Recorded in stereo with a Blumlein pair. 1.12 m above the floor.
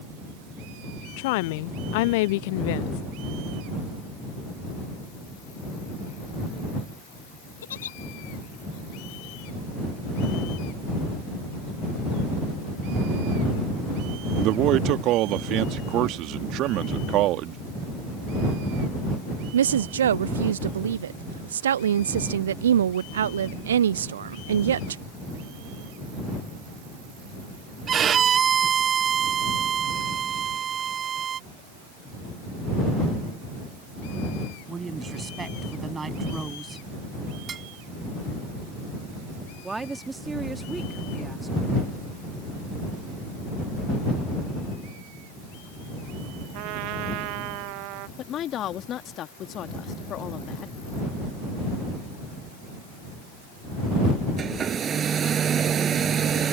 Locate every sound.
1.2 s a woman speaking: 50° left
7.6 s a giggle: 65° left
14.4 s a man speaking: 35° right
19.5 s a woman speaking: 65° right
27.9 s a violin: 25° right
34.7 s a woman speaking: 15° right
37.5 s dishes clattering: 20° right
39.6 s a woman speaking: 10° right
46.5 s a trumpet: 45° right
48.2 s a woman speaking: 30° left
54.4 s a hair dryer: 25° right